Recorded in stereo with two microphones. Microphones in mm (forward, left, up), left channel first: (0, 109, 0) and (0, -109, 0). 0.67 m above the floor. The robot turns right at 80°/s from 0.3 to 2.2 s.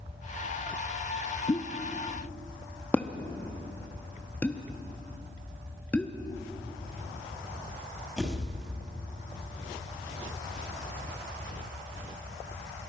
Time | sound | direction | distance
1.5 | a pop | 25° left (ahead or behind) | 1.2 m
8.2 | a pop | centre (ahead or behind) | 6 m